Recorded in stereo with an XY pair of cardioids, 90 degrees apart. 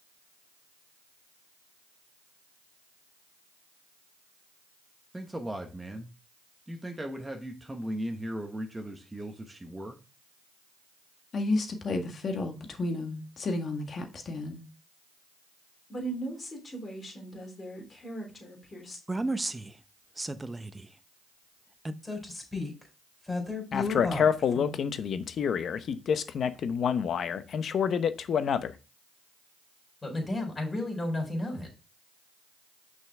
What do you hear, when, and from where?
5.1 s a man speaking: 10° right, 1.2 m
11.3 s a woman speaking: 50° left, 1.8 m
15.9 s a woman speaking: 35° left, 3.5 m
19.1 s a woman speaking: 15° right, 0.7 m
22.0 s a woman speaking: 15° left, 4 m
23.7 s a man speaking: 60° left, 0.8 m
30.0 s a man speaking: 30° left, 4 m